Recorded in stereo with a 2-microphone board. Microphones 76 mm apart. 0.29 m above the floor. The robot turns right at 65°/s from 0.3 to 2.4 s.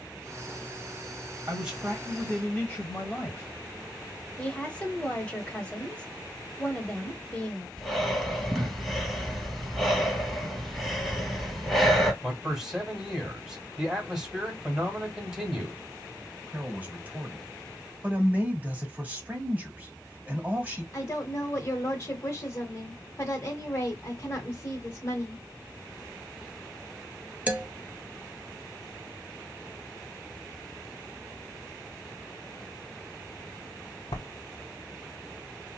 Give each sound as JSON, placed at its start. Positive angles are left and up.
{"t": 1.5, "sound": "a man speaking", "azimuth_deg": -35, "distance_m": 1.5}
{"t": 4.4, "sound": "a woman speaking", "side_deg": 15, "distance_m": 1.1}
{"t": 7.8, "sound": "breathing", "side_deg": 0, "distance_m": 1.5}
{"t": 12.2, "sound": "a man speaking", "side_deg": -5, "distance_m": 1.6}
{"t": 16.5, "sound": "a man speaking", "side_deg": -20, "distance_m": 1.5}
{"t": 20.9, "sound": "a woman speaking", "side_deg": 30, "distance_m": 1.1}
{"t": 27.5, "sound": "a man speaking", "side_deg": -20, "distance_m": 1.0}
{"t": 34.1, "sound": "writing", "side_deg": 65, "distance_m": 0.8}